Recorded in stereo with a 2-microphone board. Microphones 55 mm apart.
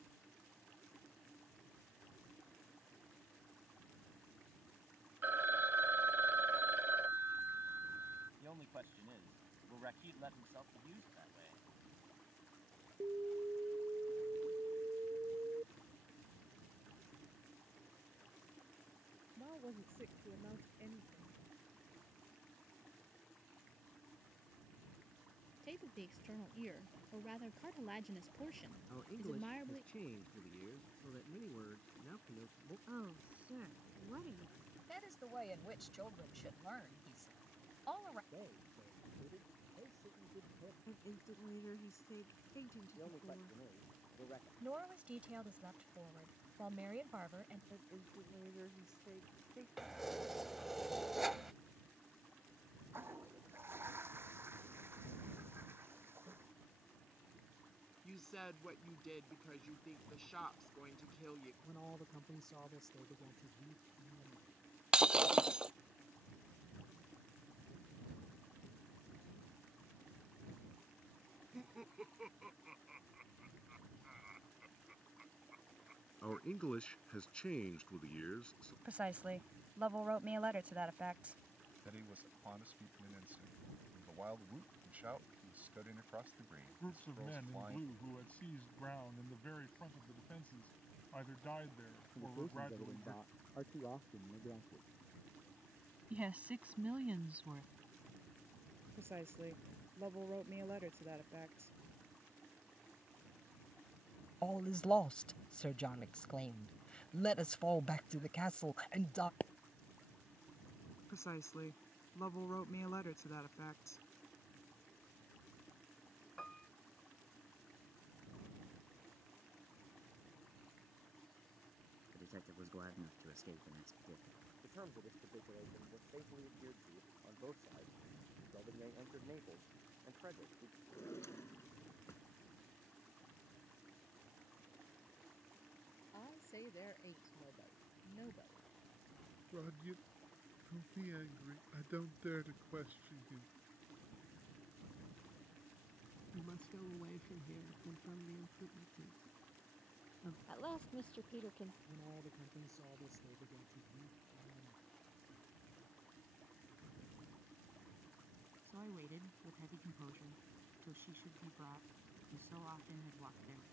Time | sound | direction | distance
5.2 | a phone ringing | 40° right (ahead or behind) | ?
8.4 | a man speaking | 40° right (ahead or behind) | ?
13.0 | an alarm | 65° right (ahead or behind) | ?
19.4 | a woman speaking | 45° right (ahead or behind) | ?
25.6 | a woman speaking | centre (ahead or behind) | ?
28.9 | a man speaking | 20° left (ahead or behind) | ?
32.9 | a woman speaking | 25° right (ahead or behind) | ?
34.9 | a woman speaking | centre (ahead or behind) | ?
38.3 | a man speaking | 80° right | ?
40.9 | a woman speaking | 65° left (ahead or behind) | ?
43.0 | a man speaking | 85° left | ?
44.6 | a woman speaking | 25° right (ahead or behind) | ?
47.7 | a woman speaking | 10° right (ahead or behind) | ?
49.8 | keys jangling | 5° right (ahead or behind) | ?
52.9 | a toilet flushing | 45° right (ahead or behind) | ?
58.0 | a woman speaking | 5° left (ahead or behind) | ?
61.6 | a man speaking | 5° left (ahead or behind) | ?
64.9 | breaking glass | 15° right (ahead or behind) | ?
71.5 | laughter | 10° right (ahead or behind) | ?
76.2 | a man speaking | 20° left (ahead or behind) | ?
78.8 | a woman speaking | 25° right (ahead or behind) | ?
81.8 | a man speaking | 30° right (ahead or behind) | ?
86.8 | a man speaking | 30° left (ahead or behind) | ?
92.2 | a man speaking | 25° left (ahead or behind) | ?
96.1 | a woman speaking | 25° right (ahead or behind) | ?
99.0 | a woman speaking | 50° right (ahead or behind) | ?
104.4 | a man speaking | 20° left (ahead or behind) | ?
109.4 | a pop | 25° left (ahead or behind) | ?
111.1 | a woman speaking | 65° left (ahead or behind) | ?
116.4 | a piano | 10° left (ahead or behind) | ?
122.1 | a man speaking | 65° right (ahead or behind) | ?
124.6 | a man speaking | 60° right (ahead or behind) | ?
130.9 | a drawer | 55° left (ahead or behind) | ?
136.1 | a woman speaking | 70° left (ahead or behind) | ?
139.5 | a man speaking | 30° right (ahead or behind) | ?
146.3 | a woman speaking | 20° left (ahead or behind) | ?
150.5 | a woman speaking | 20° left (ahead or behind) | ?
151.9 | a man speaking | 75° right (ahead or behind) | ?
158.7 | a woman speaking | 45° right (ahead or behind) | ?